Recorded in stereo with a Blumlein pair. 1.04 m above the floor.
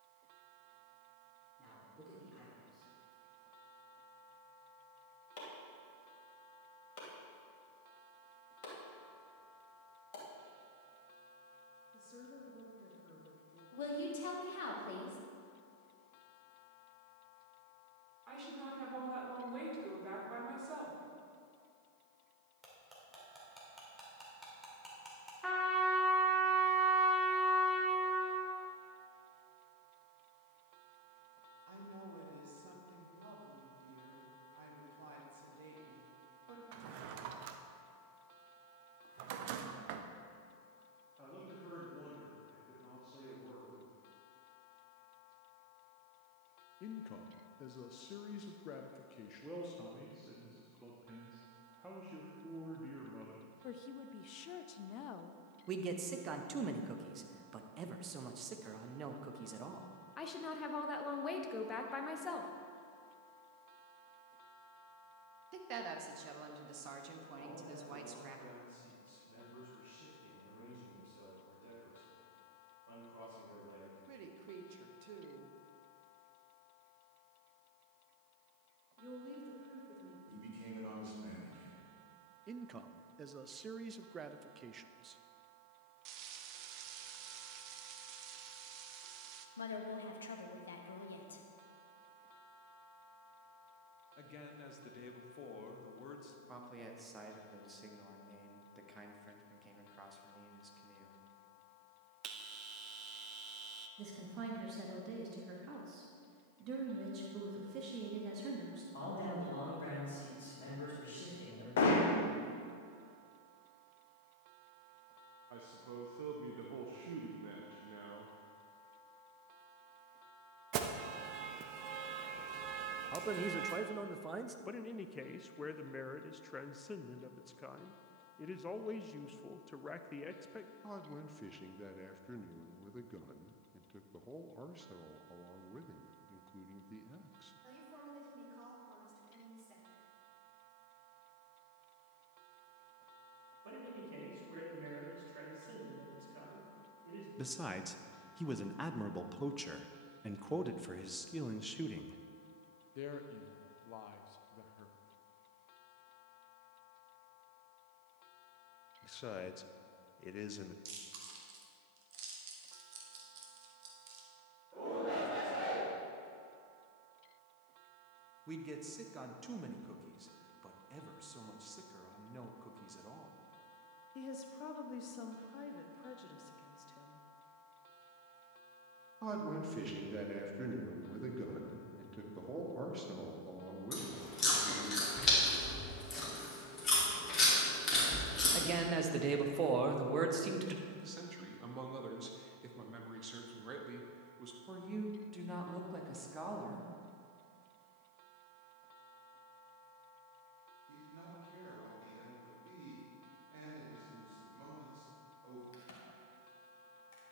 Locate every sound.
1.6 s a man speaking: 5° left, 2.5 m
5.4 s chopping: 45° left, 2.5 m
11.9 s a woman speaking: 20° left, 1.7 m
13.7 s a woman speaking: 55° left, 1.6 m
18.3 s a woman speaking: 25° right, 3.5 m
22.6 s cutlery clinking: 5° right, 2.5 m
25.4 s a trumpet: straight ahead, 1.7 m
31.7 s a woman speaking: 60° right, 1.7 m
36.7 s a drawer: 50° right, 0.5 m
41.2 s a man speaking: 10° left, 2.0 m
46.8 s a man speaking: 35° left, 0.5 m
49.4 s a man speaking: 5° right, 1.3 m
53.6 s a woman speaking: 40° left, 0.6 m
55.7 s a man speaking: 30° right, 0.9 m
60.2 s a woman speaking: 20° left, 1.0 m
65.5 s a woman speaking: 40° right, 1.1 m
67.4 s a man speaking: 65° right, 3.5 m
74.1 s a woman speaking: 50° right, 0.9 m
79.0 s a woman speaking: 25° left, 2.5 m
80.3 s a man speaking: 50° right, 3.5 m
82.5 s a man speaking: 20° right, 0.5 m
86.0 s frying: 40° right, 0.5 m
89.6 s a woman speaking: 70° left, 0.9 m
94.2 s a man speaking: 35° left, 1.0 m
96.5 s a man speaking: 10° right, 1.2 m
102.2 s a bell: 35° right, 0.6 m
104.0 s a woman speaking: 35° right, 1.2 m
108.9 s a man speaking: 55° left, 2.5 m
111.8 s hammering: 60° left, 1.0 m
115.5 s a man speaking: 55° right, 0.8 m
120.7 s an alarm: 40° right, 0.7 m
123.1 s a man speaking: 15° right, 0.6 m
124.7 s a man speaking: 15° left, 0.5 m
130.8 s a man speaking: straight ahead, 0.5 m
137.6 s a woman speaking: 25° right, 3.5 m
143.6 s a man speaking: 60° right, 2.5 m
147.4 s a man speaking: straight ahead, 0.5 m
152.9 s a man speaking: 50° left, 0.6 m
159.0 s a man speaking: 35° left, 0.5 m
160.8 s chewing: 50° right, 1.2 m
164.7 s a shout: 15° right, 3.5 m
168.5 s a man speaking: 15° right, 1.0 m
174.2 s a woman speaking: 40° left, 1.0 m
179.2 s a man speaking: 20° right, 1.5 m
183.9 s chewing: 20° left, 2.5 m
188.5 s a man speaking: 30° right, 1.1 m
190.9 s a man speaking: 30° right, 1.4 m
194.7 s a woman speaking: 10° right, 1.3 m
200.9 s a man speaking: 55° right, 2 m
205.7 s a crack: 60° left, 1.3 m